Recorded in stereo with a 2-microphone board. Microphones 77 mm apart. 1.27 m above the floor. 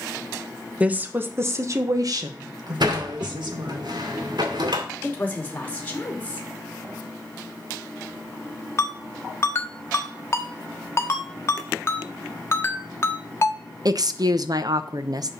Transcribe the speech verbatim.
This was the situation of Boaz's wife. It was his last chance. Excuse my awkwardness.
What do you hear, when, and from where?
0.8 s a woman speaking: 20° right (ahead or behind), 1.2 m; by 3.8 s 80° right, 1.8 m
2.8 s a sliding door: 75° right (ahead or behind), 2 m
5.0 s a woman speaking: 25° left (ahead or behind), 2.5 m
8.8 s a ringtone: 35° left (ahead or behind), 1.3 m
13.8 s a woman speaking: 60° right (ahead or behind), 0.8 m